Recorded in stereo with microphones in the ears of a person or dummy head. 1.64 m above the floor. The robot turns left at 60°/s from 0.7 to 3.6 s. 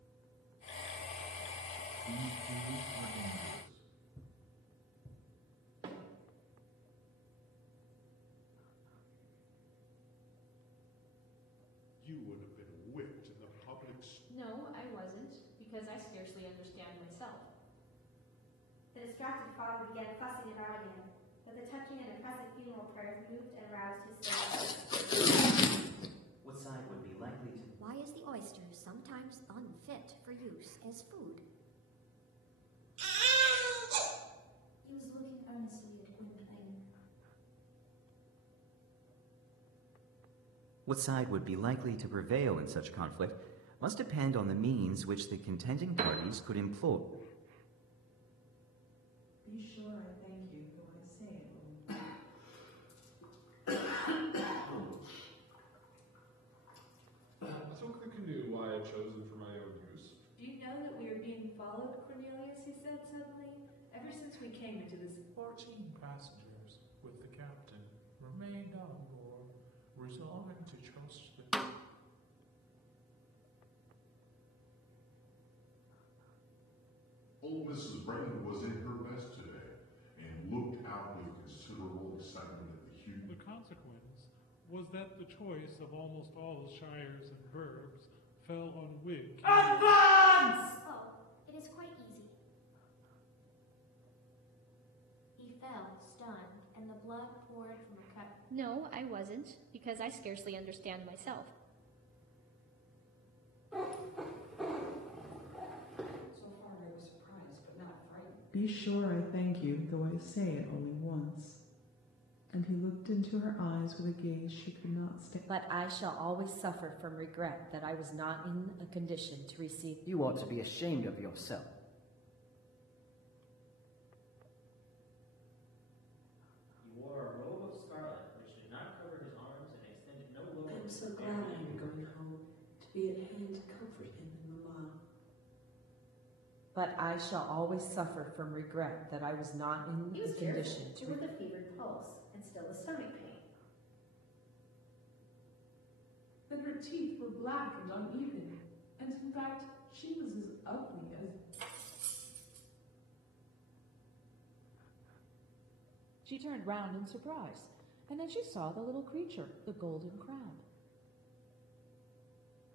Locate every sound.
2.0 s a man speaking: 20° right, 0.8 m; by 3.9 s 115° right, 0.8 m
4.2 s footsteps: 15° left (ahead or behind), 1.8 m; by 5.2 s 25° left (ahead or behind), 2 m
5.8 s a snare drum: 25° right (ahead or behind), 2 m
12.0 s a man speaking: 45° left (ahead or behind), 1.4 m
14.3 s a woman speaking: 15° left (ahead or behind), 2 m
18.9 s a woman speaking: 30° left (ahead or behind), 2.5 m
24.2 s tape being pulled: 25° left (ahead or behind), 0.8 m
26.4 s a man speaking: 5° left (ahead or behind), 3.5 m
27.8 s a woman speaking: 80° right, 1.0 m
33.0 s a baby crying: 35° right (ahead or behind), 2 m
34.8 s a woman speaking: 60° left (ahead or behind), 4.5 m
40.9 s a man speaking: 75° right (ahead or behind), 0.6 m
46.0 s a piano: 35° right (ahead or behind), 1.1 m
49.4 s a woman speaking: 40° left (ahead or behind), 4.5 m
51.9 s a cough: 75° left (ahead or behind), 1.8 m
57.7 s a man speaking: 65° right (ahead or behind), 1.5 m
60.4 s a woman speaking: 50° left (ahead or behind), 4 m
65.4 s a woman speaking: 75° right (ahead or behind), 1.4 m
71.5 s a snare drum: centre (ahead or behind), 0.6 m
77.4 s a man speaking: 40° left (ahead or behind), 3 m
83.3 s a man speaking: 45° left (ahead or behind), 0.9 m
89.4 s a shout: 45° left (ahead or behind), 1.6 m
90.8 s a woman speaking: 80° left, 1.4 m
95.4 s a woman speaking: 85° left, 2 m
98.5 s a woman speaking: 40° right (ahead or behind), 0.6 m
103.7 s a cat meowing: 5° left (ahead or behind), 1.8 m
106.3 s a woman speaking: 75° left (ahead or behind), 6.5 m
108.5 s a woman speaking: 55° left (ahead or behind), 0.8 m
115.5 s a woman speaking: 25° right (ahead or behind), 0.8 m
120.1 s a man speaking: 15° left (ahead or behind), 0.8 m
126.8 s a man speaking: 65° left (ahead or behind), 3 m
130.7 s a woman speaking: 90° left, 5 m
136.8 s a woman speaking: 20° right (ahead or behind), 0.9 m
140.1 s a woman speaking: 30° left (ahead or behind), 3 m
146.5 s a woman speaking: 70° left (ahead or behind), 4 m
151.5 s cutlery clinking: 40° right (ahead or behind), 1.3 m
156.3 s a woman speaking: 25° right (ahead or behind), 0.6 m